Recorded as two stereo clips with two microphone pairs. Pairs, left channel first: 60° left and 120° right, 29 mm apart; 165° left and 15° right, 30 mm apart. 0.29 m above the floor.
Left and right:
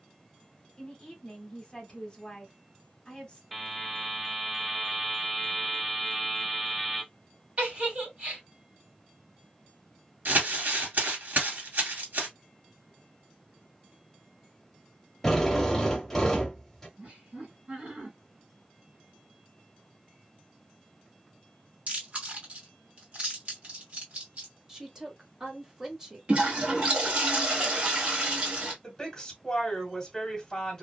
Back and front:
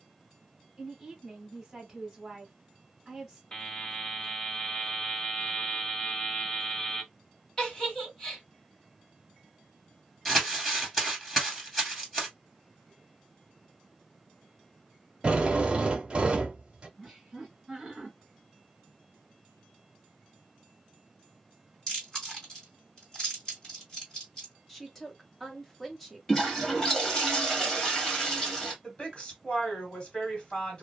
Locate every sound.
0.8 s a woman speaking: 65° left, 1.3 m
3.5 s a buzzer: 170° left, 0.6 m
7.6 s a giggle: 135° right, 2.0 m
10.2 s crumpling: 110° right, 1.6 m
15.2 s a drill: 15° right, 0.8 m
17.0 s laughter: 80° right, 1.9 m
21.9 s chewing: 130° right, 2 m
24.7 s a woman speaking: 110° right, 0.9 m
26.3 s a toilet flushing: 130° right, 1.3 m
28.8 s a woman speaking: 140° left, 1.5 m